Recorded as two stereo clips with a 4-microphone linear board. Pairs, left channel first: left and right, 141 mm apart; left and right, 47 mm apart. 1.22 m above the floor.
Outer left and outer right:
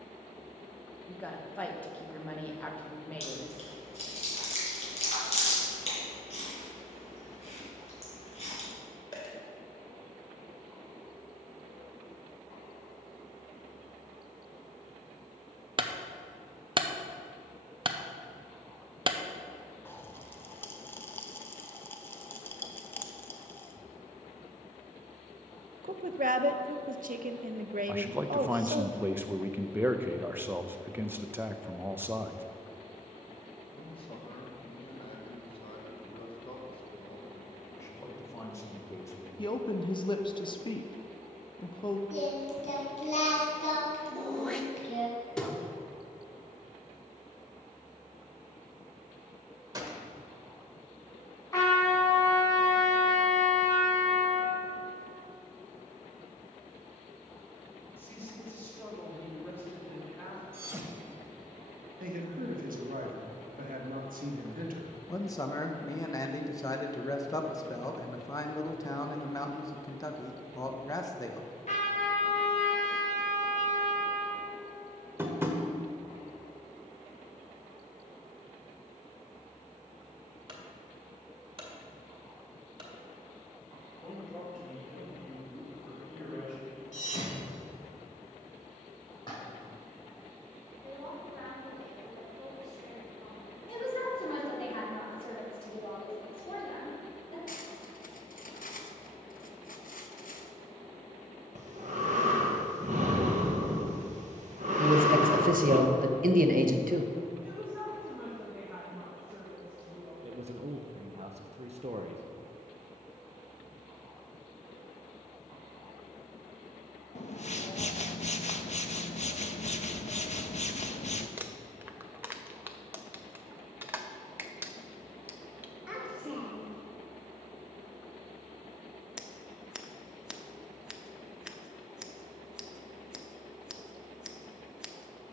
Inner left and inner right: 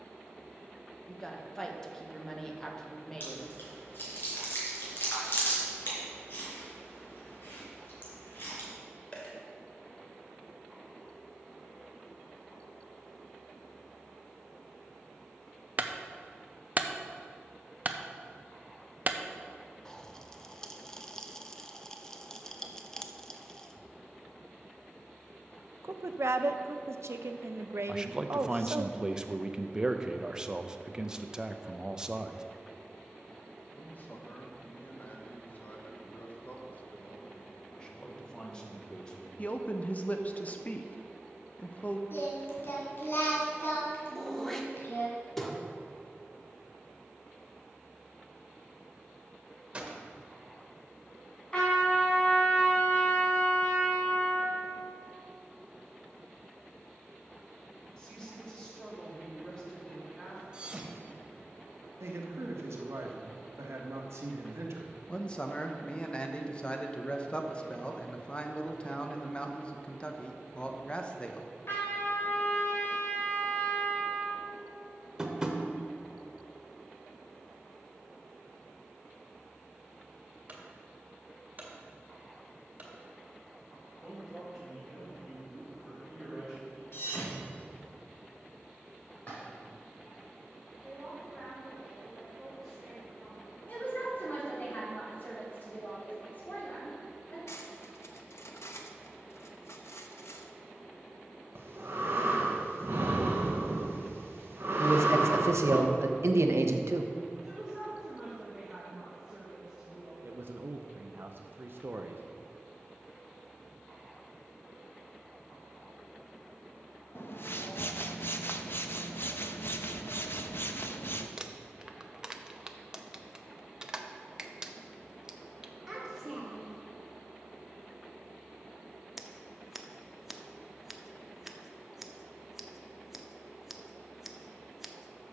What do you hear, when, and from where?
1.1 s a woman speaking: 10° left (ahead or behind), 1.3 m
3.2 s chewing: 50° left (ahead or behind), 4 m
9.1 s a dropped coin: 30° left (ahead or behind), 2 m
15.8 s a clunk: 35° right (ahead or behind), 0.6 m
19.9 s a pop: 15° left (ahead or behind), 0.6 m
25.8 s a woman speaking: 75° right (ahead or behind), 0.6 m
27.9 s a man speaking: 15° right (ahead or behind), 0.6 m
33.7 s a man speaking: 40° left (ahead or behind), 1.3 m
37.7 s a man speaking: 20° left (ahead or behind), 1.3 m
39.4 s a woman speaking: 35° left (ahead or behind), 0.7 m
42.1 s singing: 55° left (ahead or behind), 2 m
44.1 s throat clearing: 5° left (ahead or behind), 1.2 m
49.7 s a gunshot: 25° right (ahead or behind), 1.3 m
51.5 s a trumpet: 25° left (ahead or behind), 3 m
58.0 s a woman speaking: 15° left (ahead or behind), 2.5 m
60.5 s a thud: 20° right (ahead or behind), 1.4 m
62.0 s a man speaking: 80° right, 1.2 m
65.1 s a man speaking: 25° left (ahead or behind), 0.9 m
71.7 s a trumpet: 60° left (ahead or behind), 3.5 m
75.2 s tapping: 15° right (ahead or behind), 1.1 m
80.5 s a clunk: 35° right (ahead or behind), 2.0 m
84.0 s a man speaking: 10° left (ahead or behind), 2.5 m
86.9 s a thud: 60° left (ahead or behind), 1.7 m
89.3 s a splash: 35° left (ahead or behind), 4 m
90.8 s a woman speaking: 5° left (ahead or behind), 3 m
93.7 s a woman speaking: 40° left (ahead or behind), 3.5 m
97.5 s cutlery clinking: 75° left (ahead or behind), 0.8 m
101.5 s breathing: 60° right (ahead or behind), 1.1 m
104.8 s a man speaking: 80° right, 0.9 m
107.4 s a woman speaking: 15° right (ahead or behind), 1.7 m
110.2 s a man speaking: 50° right (ahead or behind), 0.6 m
117.2 s a whoosh: 55° left (ahead or behind), 0.6 m
121.4 s crumpling: 15° right (ahead or behind), 0.6 m
125.9 s a child speaking: 5° right (ahead or behind), 1.3 m
129.2 s scissors: 5° right (ahead or behind), 0.7 m